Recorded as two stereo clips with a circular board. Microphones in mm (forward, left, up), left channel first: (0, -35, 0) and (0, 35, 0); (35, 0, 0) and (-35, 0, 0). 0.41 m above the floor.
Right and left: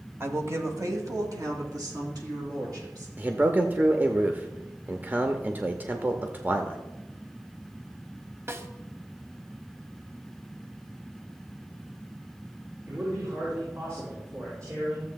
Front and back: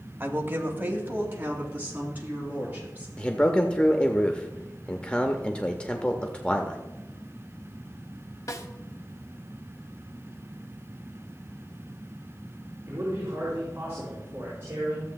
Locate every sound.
0.2 s a woman speaking: 130° left, 1.2 m; by 3.1 s 115° left, 5 m
3.2 s a man speaking: 60° left, 0.8 m
8.5 s a snare drum: 40° left, 1.0 m
12.9 s a man speaking: 125° left, 4.5 m